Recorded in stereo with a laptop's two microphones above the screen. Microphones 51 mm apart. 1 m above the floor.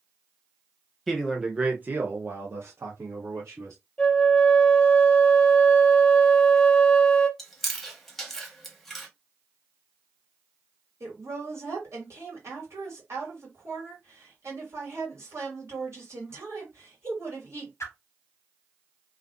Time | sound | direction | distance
1.1 | a man speaking | centre (ahead or behind) | 0.8 m
4.0 | a flute | 15° left (ahead or behind) | 0.5 m
7.4 | chewing | centre (ahead or behind) | 1.0 m
11.0 | a woman speaking | 65° right (ahead or behind) | 1.7 m
17.8 | a whoosh | 65° left (ahead or behind) | 0.8 m